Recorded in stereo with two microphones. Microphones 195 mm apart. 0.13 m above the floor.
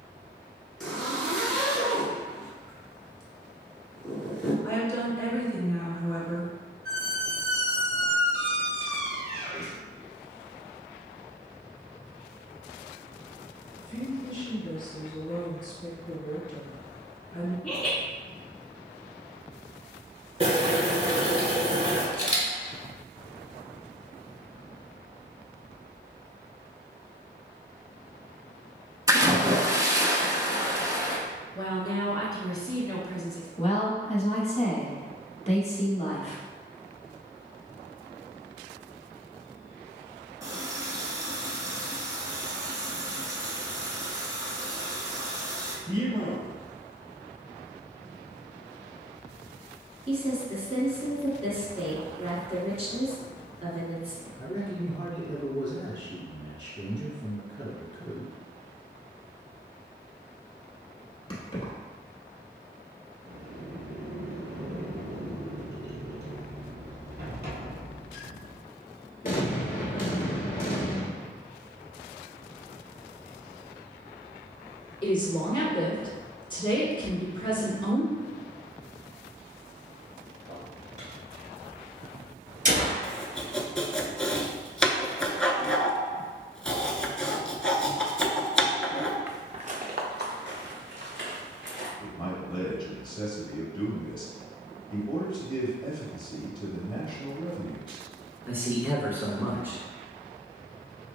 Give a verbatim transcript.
I have done everything now, however. Few fishing vessels alone expect the water, and well, now I can receive no presents. Well, as I say, they see life. He says the citizens of this state lack the richness of an its. I reckon you hardly ever was at a shooting match, stranger, from the cut of the coat. It is long outlived. Today it can be present only. Necessity of doing this in order to give efficacy to the national revenues. I see ever so much.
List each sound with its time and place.
0.8 s a zipper: 5° left (ahead or behind), 1.6 m
4.6 s a woman speaking: 15° left (ahead or behind), 1.4 m
6.8 s a squeak: 60° right (ahead or behind), 1.9 m
13.8 s a woman speaking: 25° left (ahead or behind), 1.8 m
17.6 s laughter: 5° left (ahead or behind), 1.5 m
20.4 s boiling: 30° right (ahead or behind), 1.9 m
22.1 s a camera shutter: 40° left (ahead or behind), 1.3 m
29.1 s a splash: 20° right (ahead or behind), 0.6 m
31.6 s a woman speaking: 20° left (ahead or behind), 1.2 m
33.6 s a woman speaking: 35° left (ahead or behind), 1.2 m
40.4 s a running tap: 20° right (ahead or behind), 0.8 m
45.9 s a man speaking: 30° right (ahead or behind), 1.5 m
50.1 s a woman speaking: 30° right (ahead or behind), 1.4 m
54.4 s a man speaking: 25° left (ahead or behind), 1.9 m
61.3 s keys jangling: 25° left (ahead or behind), 0.9 m
63.2 s a sliding door: 65° right (ahead or behind), 1.2 m
69.2 s an explosion: 45° left (ahead or behind), 0.8 m
75.0 s a woman speaking: 25° left (ahead or behind), 1.3 m
77.0 s a door slam: 40° right (ahead or behind), 1.6 m
83.0 s chopping: 5° left (ahead or behind), 0.5 m
89.3 s footsteps: 10° right (ahead or behind), 0.6 m; by 91.9 s 75° right (ahead or behind), 2.5 m
92.0 s a man speaking: 25° left (ahead or behind), 1.6 m
98.5 s a man speaking: 10° right (ahead or behind), 1.1 m